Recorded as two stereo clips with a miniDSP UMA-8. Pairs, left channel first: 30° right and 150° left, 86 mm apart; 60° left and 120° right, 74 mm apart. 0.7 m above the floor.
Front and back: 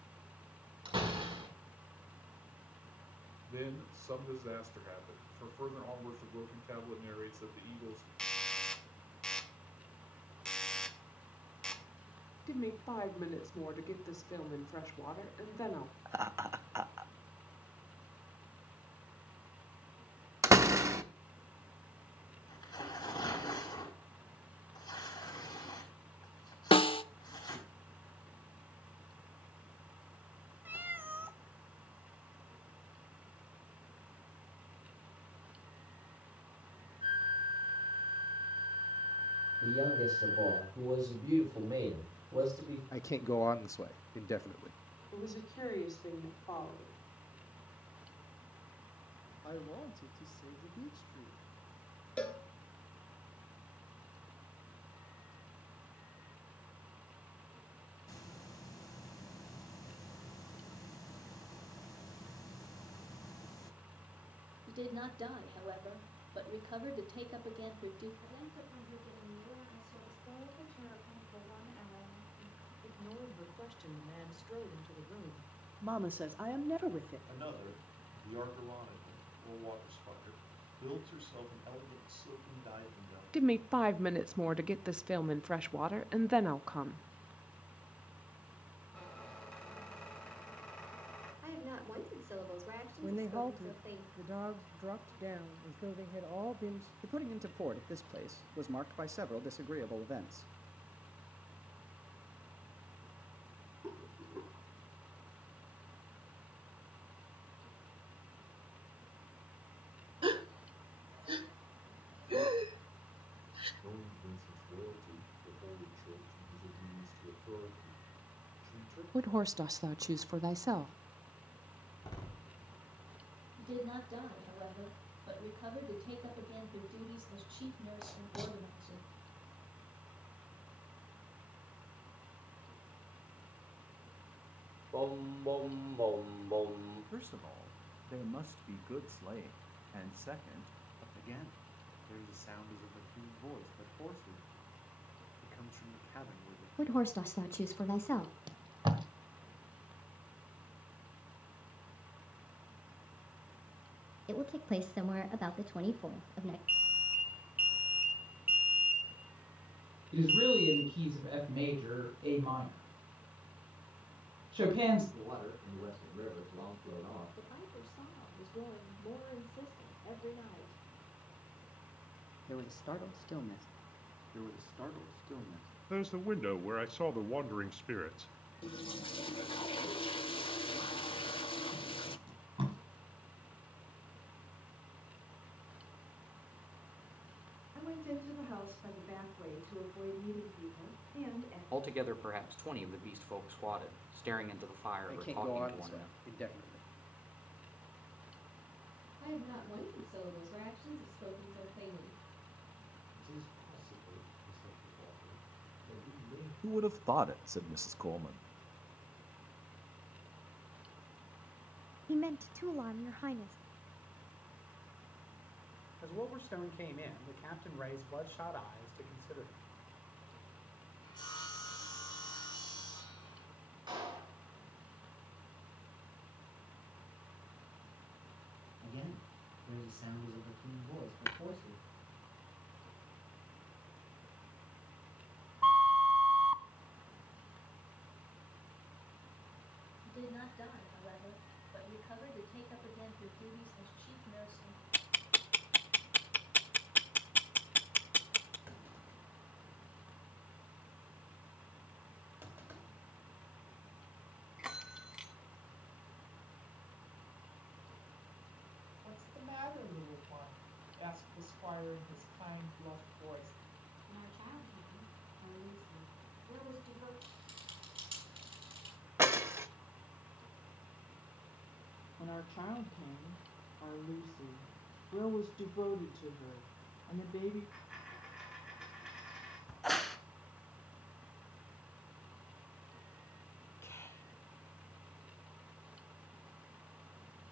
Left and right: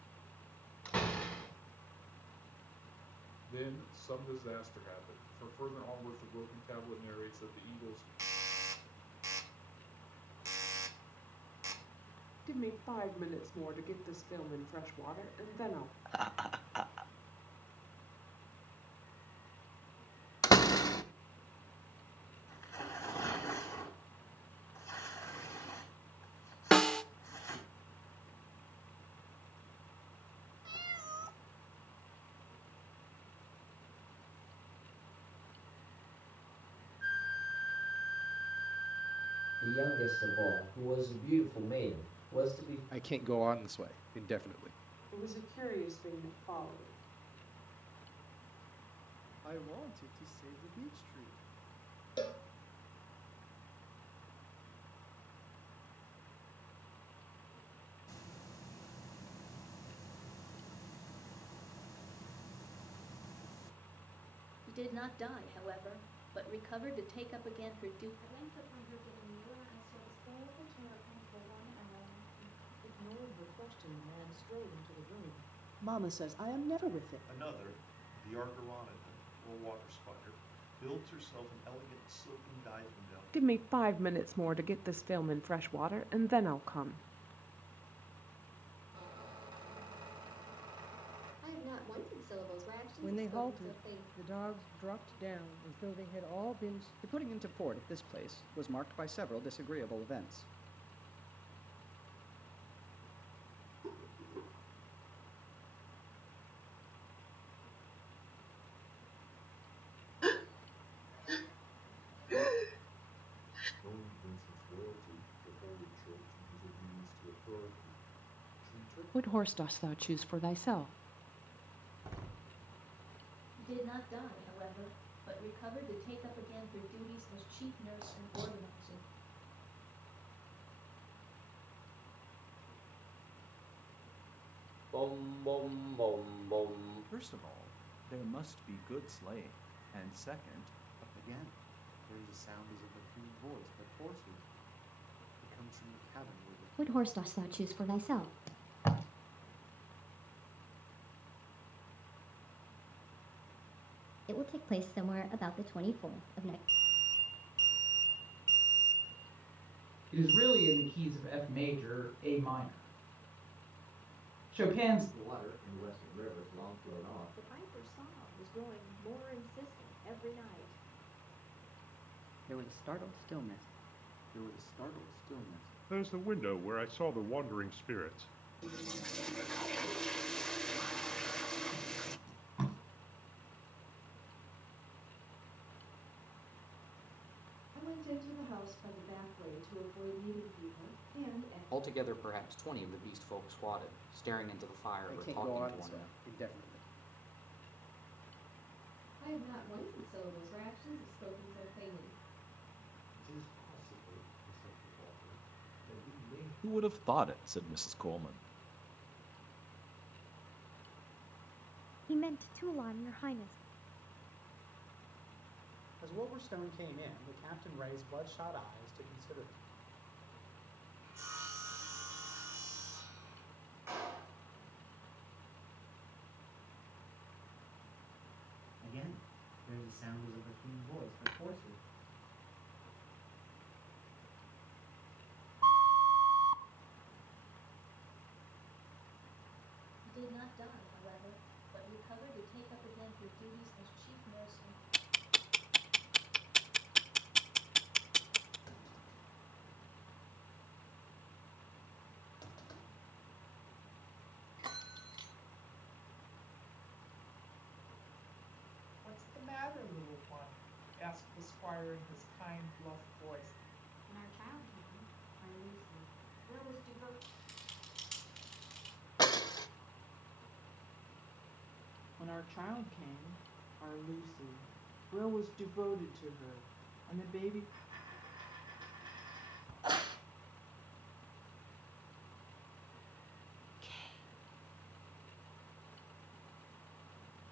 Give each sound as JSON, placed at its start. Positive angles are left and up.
{"t": 0.8, "sound": "a door slam", "azimuth_deg": 135, "distance_m": 5.5}
{"t": 3.5, "sound": "a man speaking", "azimuth_deg": 95, "distance_m": 3.5}
{"t": 8.2, "sound": "a doorbell", "azimuth_deg": -105, "distance_m": 1.2}
{"t": 12.5, "sound": "a woman speaking", "azimuth_deg": 20, "distance_m": 2.5}
{"t": 16.1, "sound": "laughter", "azimuth_deg": 160, "distance_m": 0.7}
{"t": 20.4, "sound": "a door slam", "azimuth_deg": 95, "distance_m": 0.9}
{"t": 22.5, "sound": "tearing paper", "azimuth_deg": 5, "distance_m": 6.0}
{"t": 26.7, "sound": "a snare drum", "azimuth_deg": -20, "distance_m": 0.7}
{"t": 30.6, "sound": "a cat meowing", "azimuth_deg": -140, "distance_m": 0.7}
{"t": 37.0, "sound": "a flute", "azimuth_deg": 150, "distance_m": 1.4}
{"t": 39.6, "sound": "a man speaking", "azimuth_deg": 105, "distance_m": 5.5}
{"t": 42.9, "sound": "a man speaking", "azimuth_deg": -25, "distance_m": 0.5}
{"t": 45.1, "sound": "a woman speaking", "azimuth_deg": 15, "distance_m": 6.0}
{"t": 49.4, "sound": "a man speaking", "azimuth_deg": -40, "distance_m": 1.5}
{"t": 52.2, "sound": "a cowbell", "azimuth_deg": 45, "distance_m": 2.5}
{"t": 58.0, "sound": "a hiss", "azimuth_deg": 20, "distance_m": 2.0}
{"t": 64.7, "sound": "a woman speaking", "azimuth_deg": 160, "distance_m": 2.0}
{"t": 68.2, "sound": "a woman speaking", "azimuth_deg": 180, "distance_m": 9.0}
{"t": 70.2, "sound": "a woman speaking", "azimuth_deg": -105, "distance_m": 4.5}
{"t": 72.8, "sound": "a woman speaking", "azimuth_deg": -125, "distance_m": 2.5}
{"t": 75.8, "sound": "a woman speaking", "azimuth_deg": -140, "distance_m": 1.1}
{"t": 77.3, "sound": "a man speaking", "azimuth_deg": 155, "distance_m": 4.0}
{"t": 83.3, "sound": "a woman speaking", "azimuth_deg": -140, "distance_m": 0.6}
{"t": 88.9, "sound": "a squeak", "azimuth_deg": -110, "distance_m": 5.5}
{"t": 91.4, "sound": "a woman speaking", "azimuth_deg": -150, "distance_m": 3.0}
{"t": 93.0, "sound": "a woman speaking", "azimuth_deg": 135, "distance_m": 0.6}
{"t": 97.0, "sound": "a man speaking", "azimuth_deg": 135, "distance_m": 0.6}
{"t": 103.8, "sound": "a rattle", "azimuth_deg": -150, "distance_m": 7.0}
{"t": 110.2, "sound": "a gasp", "azimuth_deg": 135, "distance_m": 1.1}
{"t": 113.8, "sound": "a man speaking", "azimuth_deg": 100, "distance_m": 3.0}
{"t": 119.1, "sound": "a woman speaking", "azimuth_deg": 125, "distance_m": 0.6}
{"t": 122.0, "sound": "a door slam", "azimuth_deg": -70, "distance_m": 4.5}
{"t": 123.6, "sound": "a woman speaking", "azimuth_deg": 170, "distance_m": 8.0}
{"t": 128.0, "sound": "writing", "azimuth_deg": -115, "distance_m": 2.5}
{"t": 134.9, "sound": "singing", "azimuth_deg": -155, "distance_m": 1.3}
{"t": 137.1, "sound": "a man speaking", "azimuth_deg": 155, "distance_m": 0.9}
{"t": 141.2, "sound": "a man speaking", "azimuth_deg": -90, "distance_m": 1.7}
{"t": 146.8, "sound": "a woman speaking", "azimuth_deg": -65, "distance_m": 1.1}
{"t": 148.5, "sound": "tape being pulled", "azimuth_deg": 115, "distance_m": 1.3}
{"t": 154.3, "sound": "a woman speaking", "azimuth_deg": 100, "distance_m": 1.0}
{"t": 156.7, "sound": "an alarm", "azimuth_deg": -140, "distance_m": 2.0}
{"t": 160.1, "sound": "a woman speaking", "azimuth_deg": 170, "distance_m": 5.0}
{"t": 165.1, "sound": "a man speaking", "azimuth_deg": -160, "distance_m": 8.0}
{"t": 167.4, "sound": "a woman speaking", "azimuth_deg": -25, "distance_m": 1.8}
{"t": 172.5, "sound": "a man speaking", "azimuth_deg": -55, "distance_m": 1.2}
{"t": 174.3, "sound": "a man speaking", "azimuth_deg": 75, "distance_m": 1.8}
{"t": 175.9, "sound": "a man speaking", "azimuth_deg": 85, "distance_m": 0.7}
{"t": 178.6, "sound": "a toilet flushing", "azimuth_deg": -20, "distance_m": 0.8}
{"t": 182.3, "sound": "tape being pulled", "azimuth_deg": 165, "distance_m": 7.5}
{"t": 187.8, "sound": "a woman speaking", "azimuth_deg": -145, "distance_m": 6.0}
{"t": 191.7, "sound": "a man speaking", "azimuth_deg": 80, "distance_m": 1.8}
{"t": 195.1, "sound": "a man speaking", "azimuth_deg": 35, "distance_m": 1.4}
{"t": 199.2, "sound": "a woman speaking", "azimuth_deg": -175, "distance_m": 7.5}
{"t": 203.1, "sound": "a man speaking", "azimuth_deg": 135, "distance_m": 9.0}
{"t": 206.6, "sound": "a man speaking", "azimuth_deg": 165, "distance_m": 0.5}
{"t": 212.1, "sound": "a woman speaking", "azimuth_deg": 105, "distance_m": 0.5}
{"t": 216.0, "sound": "a man speaking", "azimuth_deg": -95, "distance_m": 2.0}
{"t": 221.0, "sound": "sawing", "azimuth_deg": -65, "distance_m": 3.5}
{"t": 223.9, "sound": "a clap", "azimuth_deg": 180, "distance_m": 7.5}
{"t": 228.8, "sound": "a man speaking", "azimuth_deg": 170, "distance_m": 8.0}
{"t": 231.3, "sound": "tapping", "azimuth_deg": -85, "distance_m": 1.3}
{"t": 235.6, "sound": "a flute", "azimuth_deg": -135, "distance_m": 0.8}
{"t": 240.1, "sound": "a woman speaking", "azimuth_deg": -105, "distance_m": 6.5}
{"t": 244.9, "sound": "ticking", "azimuth_deg": -10, "distance_m": 0.6}
{"t": 248.7, "sound": "a clunk", "azimuth_deg": 85, "distance_m": 3.0}
{"t": 254.6, "sound": "a bell", "azimuth_deg": -130, "distance_m": 1.5}
{"t": 259.0, "sound": "a woman speaking", "azimuth_deg": 145, "distance_m": 6.0}
{"t": 264.1, "sound": "a woman speaking", "azimuth_deg": 165, "distance_m": 5.5}
{"t": 267.2, "sound": "typing on a keyboard", "azimuth_deg": 140, "distance_m": 5.0}
{"t": 269.2, "sound": "breaking glass", "azimuth_deg": 90, "distance_m": 0.9}
{"t": 272.2, "sound": "a woman speaking", "azimuth_deg": -30, "distance_m": 1.6}
{"t": 277.7, "sound": "a dropped coin", "azimuth_deg": -130, "distance_m": 5.5}
{"t": 279.7, "sound": "a crack", "azimuth_deg": -120, "distance_m": 1.9}
{"t": 283.8, "sound": "whispering", "azimuth_deg": -25, "distance_m": 0.6}